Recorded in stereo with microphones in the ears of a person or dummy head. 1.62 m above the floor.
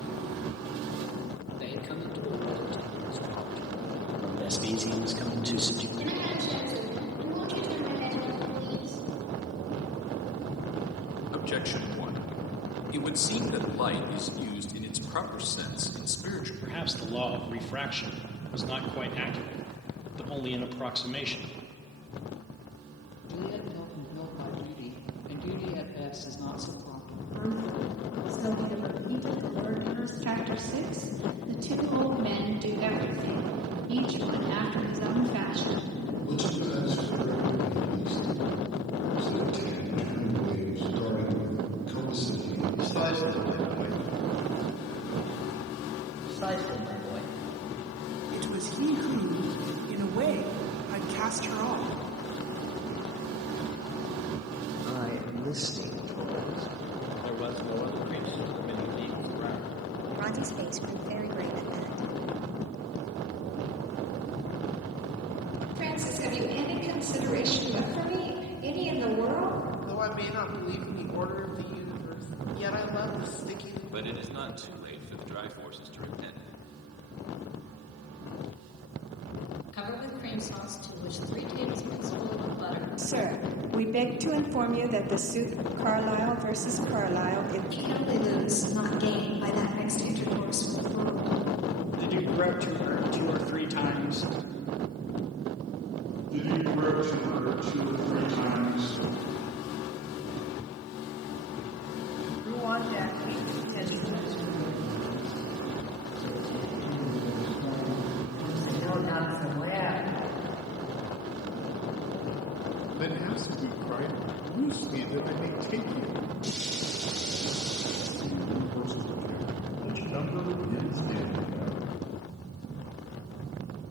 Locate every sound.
1.6 s a man speaking: 50° left (ahead or behind), 1.5 m
4.2 s a man speaking: 5° right (ahead or behind), 1.1 m
6.0 s a woman speaking: 40° right (ahead or behind), 3 m
11.3 s a man speaking: 55° left (ahead or behind), 0.9 m
16.6 s a man speaking: 5° left (ahead or behind), 0.7 m
23.3 s a woman speaking: 55° left (ahead or behind), 0.8 m
27.3 s a woman speaking: 20° left (ahead or behind), 2.5 m
30.2 s a woman speaking: 70° right (ahead or behind), 0.8 m
36.2 s a man speaking: 60° left (ahead or behind), 5.5 m
42.8 s a man speaking: 50° left (ahead or behind), 2.5 m
46.2 s a man speaking: centre (ahead or behind), 1.5 m
48.3 s a woman speaking: 50° right (ahead or behind), 0.9 m
54.8 s a man speaking: 15° right (ahead or behind), 0.6 m
57.2 s a man speaking: 30° left (ahead or behind), 0.6 m
60.2 s a woman speaking: 45° right (ahead or behind), 0.8 m
65.8 s a woman speaking: 45° right (ahead or behind), 1.5 m
69.9 s a woman speaking: 55° left (ahead or behind), 1.1 m
73.9 s a man speaking: 80° right, 1.0 m
79.7 s a woman speaking: 85° left, 1.8 m
83.0 s a woman speaking: 35° right (ahead or behind), 0.7 m
87.7 s a woman speaking: 70° left (ahead or behind), 2.5 m
92.0 s a man speaking: 40° left (ahead or behind), 1.1 m
96.3 s a man speaking: 75° right (ahead or behind), 3 m
102.3 s a woman speaking: 15° left (ahead or behind), 1.9 m
103.7 s a man speaking: 85° left, 3.5 m
108.7 s a man speaking: 20° left (ahead or behind), 2.5 m
113.0 s a man speaking: 40° left (ahead or behind), 0.5 m
116.4 s frying: 5° left (ahead or behind), 1.9 m
118.2 s a man speaking: 45° left (ahead or behind), 0.8 m
119.8 s a man speaking: 20° left (ahead or behind), 2.0 m